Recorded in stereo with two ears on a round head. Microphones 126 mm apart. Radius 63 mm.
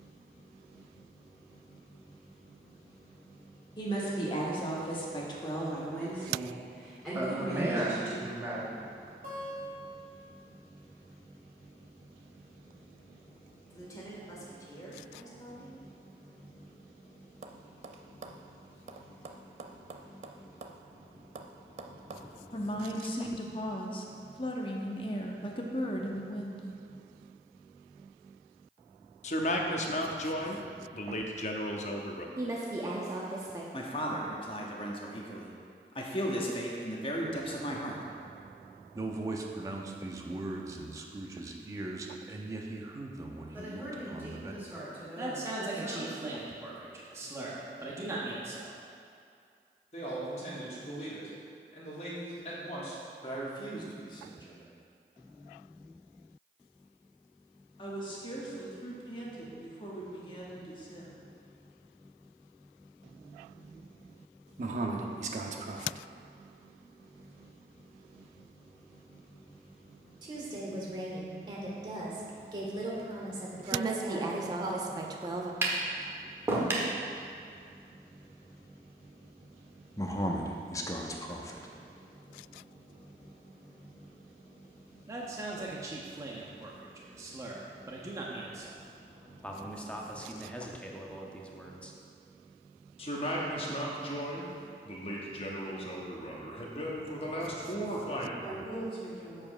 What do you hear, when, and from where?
3.8 s a woman speaking: 30° left (ahead or behind), 1.8 m; by 8.2 s 5° right (ahead or behind), 3 m
7.2 s a man speaking: 15° right (ahead or behind), 1.2 m
9.2 s a guitar: 65° right (ahead or behind), 2.5 m
13.7 s a woman speaking: 25° left (ahead or behind), 1.6 m
17.4 s tapping: 50° right (ahead or behind), 0.5 m
22.5 s a woman speaking: 35° left (ahead or behind), 0.7 m
29.2 s a man speaking: 50° left (ahead or behind), 0.8 m
32.4 s a woman speaking: 20° right (ahead or behind), 0.7 m
33.7 s a man speaking: 40° left (ahead or behind), 1.0 m
39.0 s a man speaking: 20° right (ahead or behind), 0.7 m
43.5 s a man speaking: 15° right (ahead or behind), 2.5 m
45.2 s a man speaking: 20° right (ahead or behind), 1.1 m
49.9 s a man speaking: 45° left (ahead or behind), 1.8 m
53.2 s a man speaking: 30° left (ahead or behind), 1.4 m
57.8 s a woman speaking: 35° left (ahead or behind), 1.4 m
64.6 s a man speaking: 55° right (ahead or behind), 0.9 m
70.2 s a woman speaking: 30° right (ahead or behind), 1.5 m
73.7 s a woman speaking: 25° right (ahead or behind), 0.7 m
75.6 s tapping: 20° right (ahead or behind), 1.1 m
80.0 s a man speaking: 25° left (ahead or behind), 0.6 m
85.1 s a man speaking: 20° right (ahead or behind), 0.7 m
89.4 s a man speaking: 10° left (ahead or behind), 0.7 m
93.0 s a man speaking: 40° left (ahead or behind), 1.0 m
98.4 s a woman speaking: 40° left (ahead or behind), 1.5 m